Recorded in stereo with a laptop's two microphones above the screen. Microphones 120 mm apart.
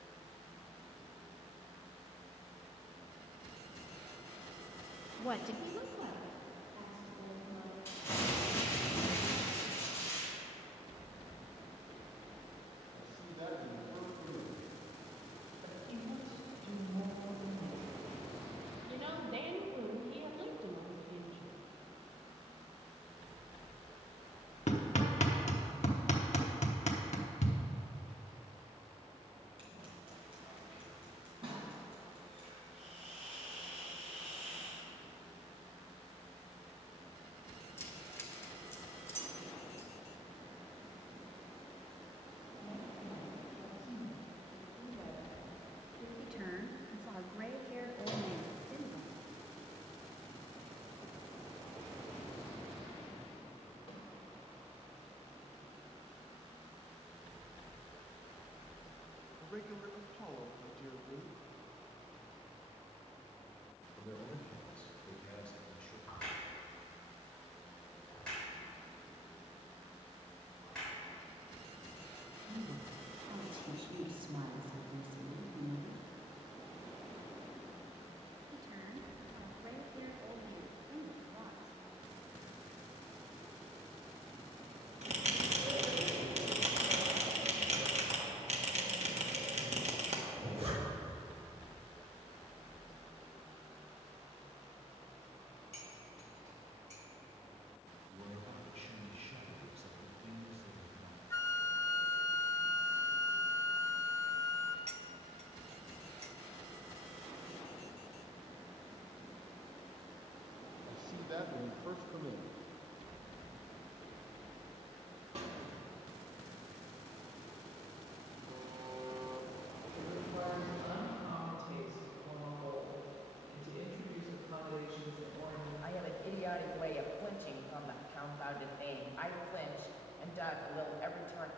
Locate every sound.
5.2 s a woman speaking: 20° left (ahead or behind), 0.8 m; by 7.8 s 85° right, 3 m
7.8 s crumpling: 20° left (ahead or behind), 2 m
12.9 s a man speaking: 50° right (ahead or behind), 2.5 m
15.6 s a woman speaking: 75° right (ahead or behind), 3 m
18.9 s a woman speaking: 50° right (ahead or behind), 1.1 m
24.7 s hammering: 75° left (ahead or behind), 1.0 m
29.6 s scissors: 45° right (ahead or behind), 3 m
32.7 s a hiss: 10° right (ahead or behind), 2.5 m
37.8 s keys jangling: 20° left (ahead or behind), 0.8 m
42.6 s a woman speaking: 5° left (ahead or behind), 1.2 m
46.2 s a woman speaking: 10° right (ahead or behind), 0.8 m
48.0 s a microwave: 45° left (ahead or behind), 2.5 m
53.9 s a snare drum: 50° left (ahead or behind), 2.0 m
59.4 s a man speaking: centre (ahead or behind), 0.8 m
64.0 s a man speaking: 10° left (ahead or behind), 1.3 m
66.1 s a crack: 5° left (ahead or behind), 3.5 m
72.5 s a woman speaking: 45° right (ahead or behind), 1.5 m
78.5 s a woman speaking: 30° right (ahead or behind), 1.2 m
85.0 s a bell: 70° right (ahead or behind), 1.3 m
90.3 s a zipper: 55° right (ahead or behind), 1.3 m
95.7 s cutlery clinking: 85° right, 2.5 m
98.1 s a man speaking: 60° right (ahead or behind), 1.5 m
101.3 s a flute: 20° left (ahead or behind), 0.6 m
104.9 s cutlery clinking: 60° right (ahead or behind), 0.5 m
110.9 s a man speaking: 35° right (ahead or behind), 0.6 m
115.3 s a squeak: 65° right (ahead or behind), 1.7 m
118.5 s a buzzer: 35° right (ahead or behind), 0.6 m
119.9 s a woman speaking: 70° right (ahead or behind), 2.0 m
125.8 s a woman speaking: 15° left (ahead or behind), 1.4 m